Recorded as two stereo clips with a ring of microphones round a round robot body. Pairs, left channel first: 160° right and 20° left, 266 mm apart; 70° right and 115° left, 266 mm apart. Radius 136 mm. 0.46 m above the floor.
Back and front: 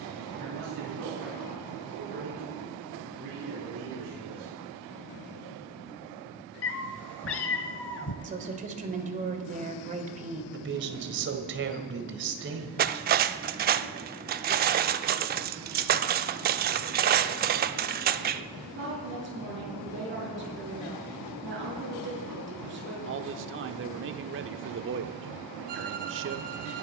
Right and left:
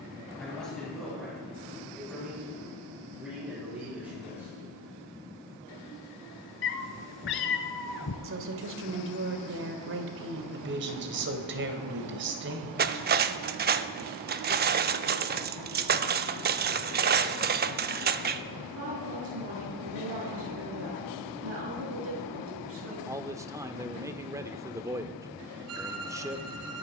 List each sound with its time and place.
0.4 s a man speaking: 20° left, 8 m; by 4.5 s 30° left, 10 m
6.6 s a cat meowing: 115° right, 1.0 m
8.2 s a woman speaking: 80° left, 2 m
10.5 s a woman speaking: 65° left, 2 m
12.8 s cutlery clinking: 70° left, 0.6 m
18.6 s a woman speaking: 70° left, 6 m
23.1 s a man speaking: 40° left, 0.9 m
25.7 s a violin: 80° left, 2.0 m